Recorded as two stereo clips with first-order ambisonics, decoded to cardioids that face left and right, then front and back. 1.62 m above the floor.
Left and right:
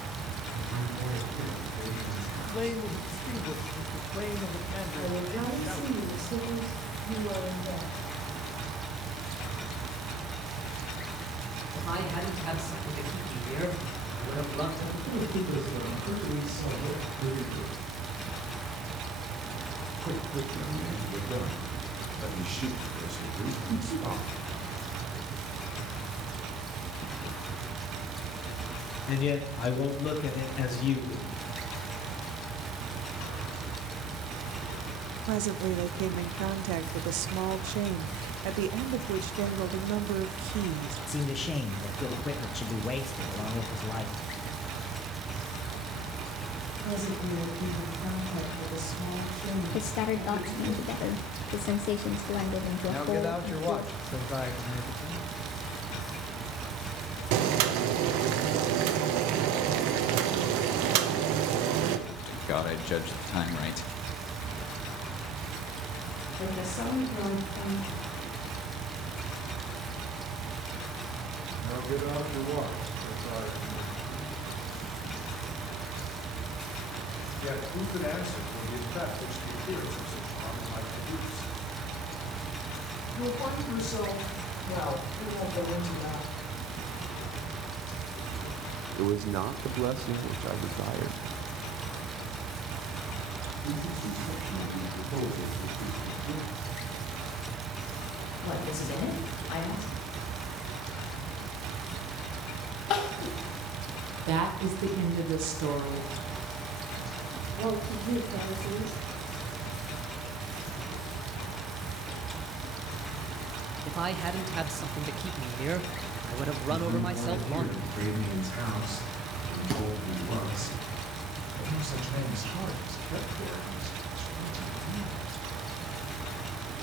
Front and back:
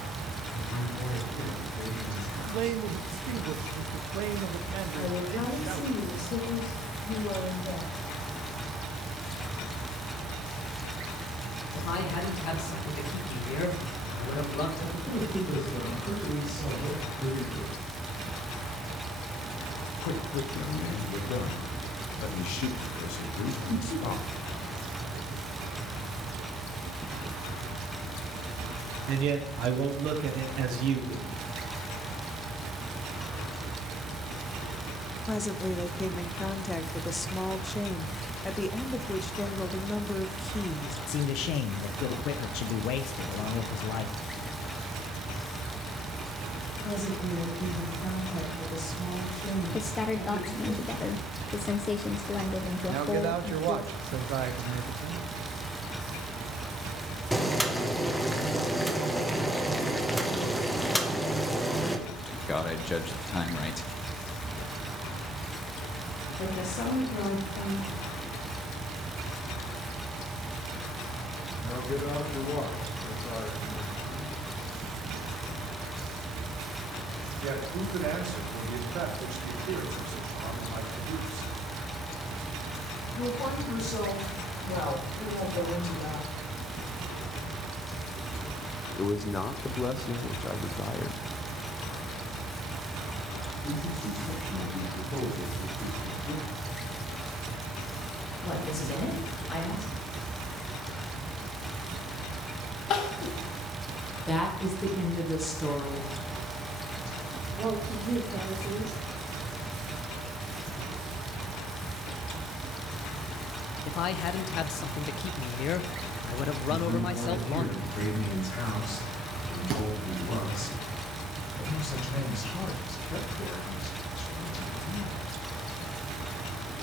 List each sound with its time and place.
0.5 s a man speaking: 70° right, 5.5 m; by 3.4 s 55° right, 7 m
2.4 s a man speaking: 165° left, 0.7 m
5.0 s a woman speaking: 40° right, 3 m
11.7 s a man speaking: 30° right, 2.5 m
14.8 s a man speaking: 75° right, 4.5 m
20.0 s a man speaking: 20° right, 1.1 m
23.7 s laughter: 60° right, 6.5 m
29.1 s a man speaking: 140° left, 1.3 m
35.3 s a woman speaking: 80° right, 0.5 m
41.1 s a man speaking: 20° left, 0.7 m
46.8 s a woman speaking: 55° right, 5 m
49.7 s a woman speaking: 70° left, 0.6 m
52.9 s a man speaking: 165° left, 0.9 m
57.3 s boiling: 95° right, 0.8 m
62.1 s a man speaking: 75° left, 0.7 m
66.4 s a woman speaking: 35° left, 3 m
71.6 s a man speaking: 70° right, 1.7 m
77.4 s a man speaking: 150° left, 3 m
83.2 s a woman speaking: 35° left, 4 m
88.9 s a man speaking: 75° right, 0.6 m
93.6 s a man speaking: 65° right, 5.5 m
98.4 s a woman speaking: 60° left, 3.5 m
102.9 s crying: 45° left, 1.8 m
104.3 s a woman speaking: 85° right, 1.4 m
107.5 s a woman speaking: 120° right, 1.1 m
113.8 s a man speaking: 35° right, 0.7 m
116.7 s a man speaking: 45° right, 5.5 m
119.7 s a thud: 135° right, 2.5 m
121.6 s a man speaking: 60° right, 2 m